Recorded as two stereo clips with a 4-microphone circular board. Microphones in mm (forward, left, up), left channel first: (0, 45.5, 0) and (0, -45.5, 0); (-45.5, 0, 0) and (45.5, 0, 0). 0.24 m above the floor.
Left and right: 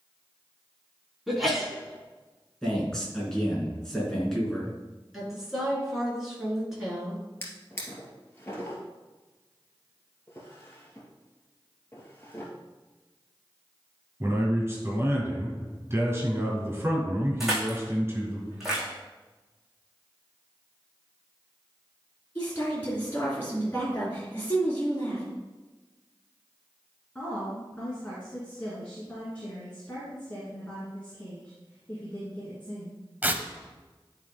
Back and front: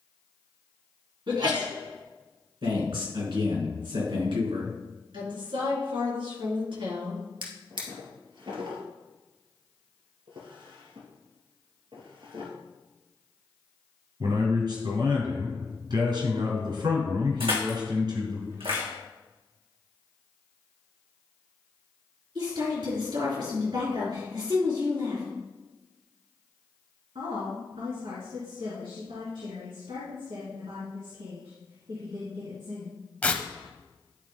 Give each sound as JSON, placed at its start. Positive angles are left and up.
{"t": 1.3, "sound": "a sneeze", "azimuth_deg": 0, "distance_m": 2.0}
{"t": 2.6, "sound": "a man speaking", "azimuth_deg": 5, "distance_m": 3.0}
{"t": 5.1, "sound": "a woman speaking", "azimuth_deg": -5, "distance_m": 3.5}
{"t": 7.4, "sound": "a drawer", "azimuth_deg": 25, "distance_m": 1.9}
{"t": 14.2, "sound": "a man speaking", "azimuth_deg": -30, "distance_m": 3.0}
{"t": 17.4, "sound": "crushing", "azimuth_deg": -5, "distance_m": 4.0}
{"t": 22.4, "sound": "a woman speaking", "azimuth_deg": 20, "distance_m": 3.0}
{"t": 27.1, "sound": "a woman speaking", "azimuth_deg": 15, "distance_m": 2.5}
{"t": 33.2, "sound": "tearing paper", "azimuth_deg": -130, "distance_m": 0.8}